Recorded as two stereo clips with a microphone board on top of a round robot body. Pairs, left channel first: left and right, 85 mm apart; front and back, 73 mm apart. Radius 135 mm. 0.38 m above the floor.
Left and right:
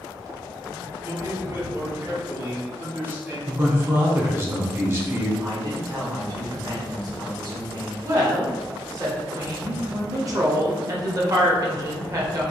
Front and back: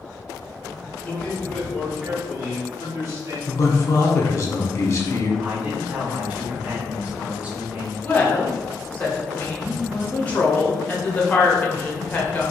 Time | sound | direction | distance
1.0 | a man speaking | 55° right | 1.6 m
3.5 | a man speaking | 40° right | 1.5 m
5.4 | a man speaking | 115° right | 1.9 m
8.0 | a woman speaking | 60° right | 1.4 m